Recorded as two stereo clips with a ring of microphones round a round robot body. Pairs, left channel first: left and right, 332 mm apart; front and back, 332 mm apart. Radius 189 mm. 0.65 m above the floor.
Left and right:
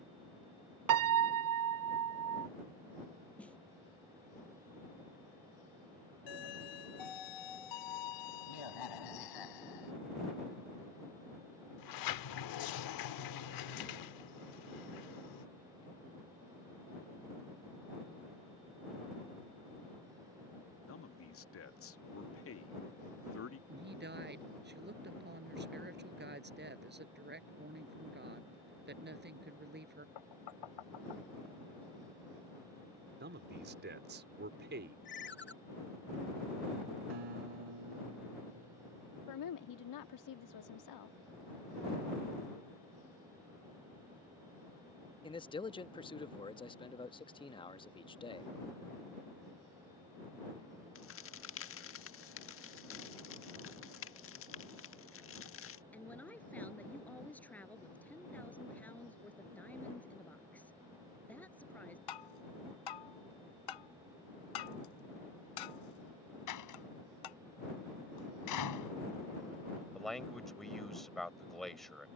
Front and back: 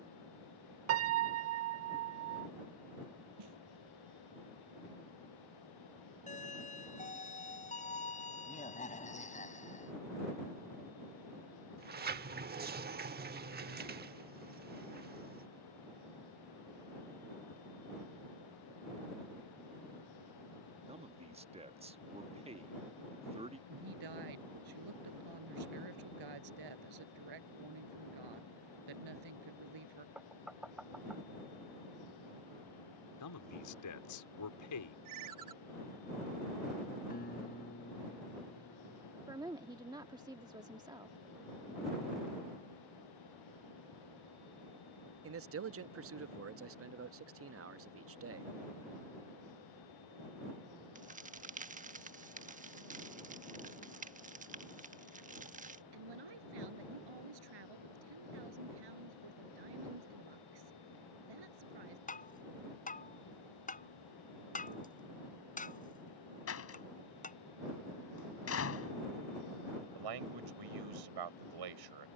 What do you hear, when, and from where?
0.9 s a piano: 125° right
3.4 s a snare drum: 175° left
6.3 s a doorbell: 70° left
11.8 s a sliding door: 115° left
20.9 s a man speaking: 115° left
23.7 s a woman speaking: 150° right
30.1 s knocking: 95° left
33.2 s a man speaking: 30° right
35.0 s a ringtone: 150° left
37.1 s a guitar: 70° right
39.3 s a woman speaking: 100° left
45.2 s a man speaking: 160° left
51.0 s a crack: 120° left
55.9 s a woman speaking: 175° left
62.1 s tapping: 65° left
66.5 s a door slam: 50° left
70.0 s a man speaking: straight behind